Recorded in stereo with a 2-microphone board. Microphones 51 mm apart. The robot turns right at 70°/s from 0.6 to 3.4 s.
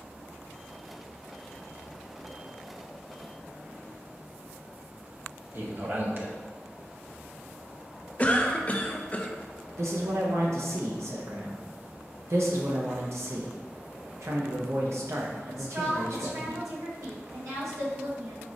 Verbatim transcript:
Ignorante. This is what I wanted to see, said Graham. This is what I wanted to see. Trying to avoid a start at the Straw had scrambled to her feet and now stood looking at him.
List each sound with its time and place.
5.5 s a man speaking: 40° right (ahead or behind), 0.9 m
8.2 s a cough: 25° left (ahead or behind), 0.5 m
9.8 s a man speaking: 65° right (ahead or behind), 0.8 m
15.5 s a woman speaking: 70° right (ahead or behind), 0.9 m